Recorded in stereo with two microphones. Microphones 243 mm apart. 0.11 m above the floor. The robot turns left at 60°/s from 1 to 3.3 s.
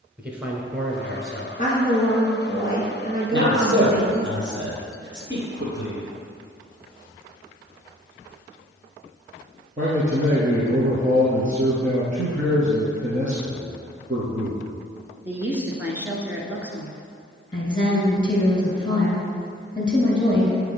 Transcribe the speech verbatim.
We could find a corner by ourselves. I'm the one with the light, and I don't have the light. Speak quickly. Finally tonight, we overhauled and served down two pairs of Enesco for food. They used to find shelter at Luxor. I examined the materials of the fire, and to my joy,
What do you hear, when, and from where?
0.2 s a man speaking: 5° right (ahead or behind), 1.1 m; by 1.5 s 5° left (ahead or behind), 1.1 m
1.6 s a woman speaking: 45° left, 2 m; by 4.3 s 55° right, 2 m
3.3 s a man speaking: 50° right (ahead or behind), 2 m
9.8 s a man speaking: 30° right (ahead or behind), 1.6 m
15.2 s a woman speaking: 10° right (ahead or behind), 1.2 m
17.5 s a woman speaking: 20° left (ahead or behind), 1.3 m